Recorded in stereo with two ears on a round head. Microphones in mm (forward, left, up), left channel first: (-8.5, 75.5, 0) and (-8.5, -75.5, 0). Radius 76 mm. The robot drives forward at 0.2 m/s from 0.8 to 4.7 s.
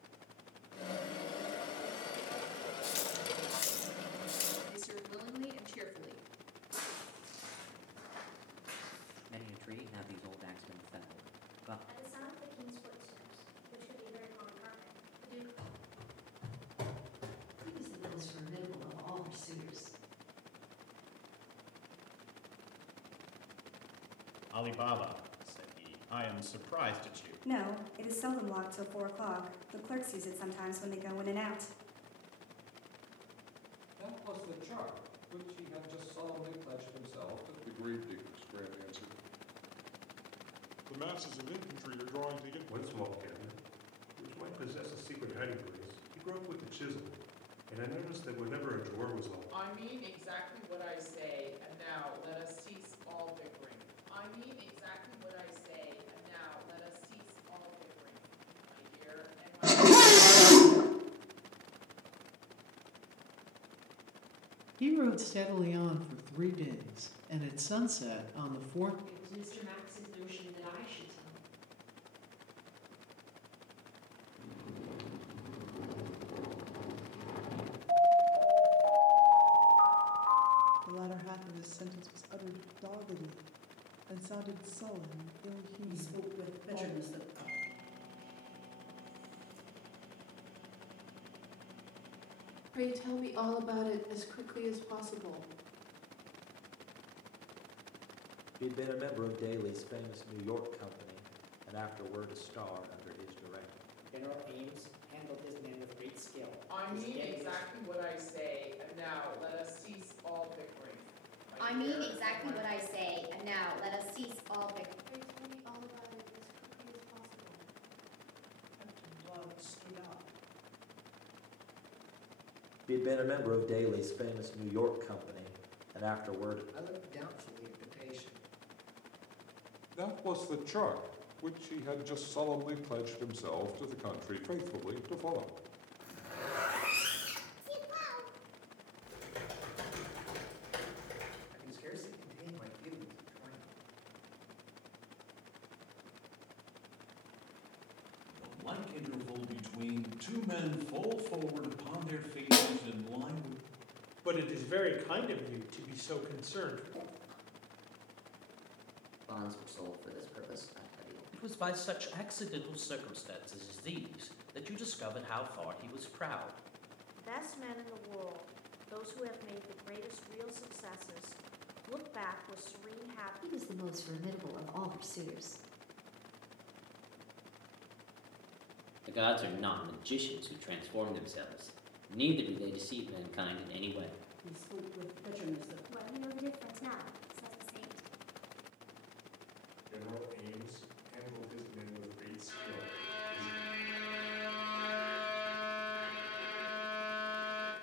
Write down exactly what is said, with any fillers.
They serve willingly and cheerfully. Many a tree had these old axemen felled, but at the sound of the king's footsteps, which could be heard upon the carpet, the Duke called. He was the most formidable of all pursuers. Ali Baba, said he, I am surprised at you. No, it is seldom locked till four o'clock. The clerks use it sometimes when they go in and out. That was the charge, which he had just solemnly pledged himself. The great dignity, Grant answered. The masses of infantry are drawing to get one small cabinet, which might possess a secret hiding place. He broke with the chisel, and I noticed that whenever a drawer was opened. I mean exactly what I say, and now let us cease all bickering. I mean exactly what I say, and now let us cease all bickering, my dear, and my He rode steadily on for three days, and at sunset on the fourth it was Mister Max's notion that I should tell. The latter half of his sentence was uttered doggedly and sounded sullen and ill-humored. He spoke with bitterness that Pray tell me all about it as quickly as possible. He had been a member of Daly's famous New York company, and afterward a star under his direction. General Ames handled his men with great skill. I mean exactly what I say, and now let us cease all bickering. I mean exactly what I say, and now let us cease all bickering. Pray tell me all about it as quickly as possible. Captain Blood stood up. He had been a member of Daly's famous New York company, and afterward I looked doubtfully at the patient. That was the chart which he had just solemnly pledged himself to the country faithfully to follow. I can scarcely contain my feelings of triumph. The like interval between two men fall forward upon their faces in line with... But it is very kind of you to be so concerned. Bonds were sold for this purpose at Heavy. It was by such accidental circumstances as these that you discovered how far he was proud. The best men in the world, those who have made the greatest real successes, look back with serene happiness. He was the most formidable of all pursuers. The gods are not magicians who transform themselves. Neither do they deceive mankind in any way. He spoke with bitterness that... Well, you know the difference now, says the saint. General Ames handled his men with great skill.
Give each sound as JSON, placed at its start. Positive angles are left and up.
{"t": 2.8, "sound": "a running tap", "side_deg": 35, "distance_m": 0.6}
{"t": 4.7, "sound": "a woman speaking", "side_deg": 50, "distance_m": 1.2}
{"t": 6.7, "sound": "footsteps", "side_deg": -30, "distance_m": 1.9}
{"t": 9.3, "sound": "a man speaking", "side_deg": -15, "distance_m": 0.9}
{"t": 11.9, "sound": "a woman speaking", "side_deg": 0, "distance_m": 2.5}
{"t": 15.6, "sound": "running footsteps", "side_deg": -35, "distance_m": 2.5}
{"t": 17.6, "sound": "a woman speaking", "side_deg": -35, "distance_m": 4.0}
{"t": 24.5, "sound": "a man speaking", "side_deg": 45, "distance_m": 0.8}
{"t": 27.4, "sound": "a woman speaking", "side_deg": 10, "distance_m": 1.5}
{"t": 34.0, "sound": "a man speaking", "side_deg": -30, "distance_m": 4.0}
{"t": 37.6, "sound": "a man speaking", "side_deg": -35, "distance_m": 0.8}
{"t": 40.9, "sound": "a man speaking", "side_deg": 25, "distance_m": 0.7}
{"t": 42.7, "sound": "a man speaking", "side_deg": -15, "distance_m": 1.7}
{"t": 49.5, "sound": "a woman speaking", "side_deg": -35, "distance_m": 2.0}
{"t": 54.1, "sound": "a woman speaking", "side_deg": -30, "distance_m": 3.0}
{"t": 59.6, "sound": "a scream", "side_deg": -20, "distance_m": 0.5}
{"t": 64.8, "sound": "a woman speaking", "side_deg": -40, "distance_m": 0.7}
{"t": 69.0, "sound": "a woman speaking", "side_deg": -35, "distance_m": 3.5}
{"t": 74.4, "sound": "snoring", "side_deg": 35, "distance_m": 0.6}
{"t": 77.9, "sound": "an alarm", "side_deg": -55, "distance_m": 2.5}
{"t": 80.9, "sound": "a woman speaking", "side_deg": -25, "distance_m": 0.7}
{"t": 85.9, "sound": "a woman speaking", "side_deg": -60, "distance_m": 2.5}
{"t": 87.3, "sound": "a microwave", "side_deg": -55, "distance_m": 0.8}
{"t": 92.7, "sound": "a woman speaking", "side_deg": 20, "distance_m": 1.9}
{"t": 98.6, "sound": "a man speaking", "side_deg": 20, "distance_m": 0.7}
{"t": 104.1, "sound": "a man speaking", "side_deg": -45, "distance_m": 1.7}
{"t": 106.7, "sound": "a woman speaking", "side_deg": 0, "distance_m": 2.5}
{"t": 111.6, "sound": "a woman speaking", "side_deg": -50, "distance_m": 1.3}
{"t": 115.0, "sound": "a woman speaking", "side_deg": -45, "distance_m": 3.5}
{"t": 118.8, "sound": "a woman speaking", "side_deg": 5, "distance_m": 2.5}
{"t": 122.9, "sound": "a man speaking", "side_deg": -20, "distance_m": 0.8}
{"t": 126.7, "sound": "a man speaking", "side_deg": 0, "distance_m": 1.8}
{"t": 129.9, "sound": "a man speaking", "side_deg": 20, "distance_m": 0.8}
{"t": 136.0, "sound": "a zipper", "side_deg": -10, "distance_m": 1.0}
{"t": 137.6, "sound": "a child speaking", "side_deg": -40, "distance_m": 1.4}
{"t": 139.0, "sound": "typing on a keyboard", "side_deg": -30, "distance_m": 2.0}
{"t": 141.5, "sound": "a man speaking", "side_deg": -10, "distance_m": 3.0}
{"t": 148.3, "sound": "a man speaking", "side_deg": -35, "distance_m": 1.7}
{"t": 152.5, "sound": "a snare drum", "side_deg": 30, "distance_m": 0.7}
{"t": 154.2, "sound": "a woman speaking", "side_deg": 15, "distance_m": 1.2}
{"t": 156.9, "sound": "dripping", "side_deg": -30, "distance_m": 4.5}
{"t": 159.3, "sound": "a man speaking", "side_deg": -25, "distance_m": 1.3}
{"t": 161.3, "sound": "a man speaking", "side_deg": 5, "distance_m": 0.8}
{"t": 167.2, "sound": "a woman speaking", "side_deg": 10, "distance_m": 0.7}
{"t": 173.4, "sound": "a woman speaking", "side_deg": -20, "distance_m": 0.8}
{"t": 179.1, "sound": "a man speaking", "side_deg": -30, "distance_m": 0.9}
{"t": 184.4, "sound": "a woman speaking", "side_deg": -30, "distance_m": 1.4}
{"t": 185.9, "sound": "a woman speaking", "side_deg": 50, "distance_m": 1.3}
{"t": 189.9, "sound": "a man speaking", "side_deg": -20, "distance_m": 4.0}
{"t": 192.5, "sound": "a violin", "side_deg": -10, "distance_m": 1.8}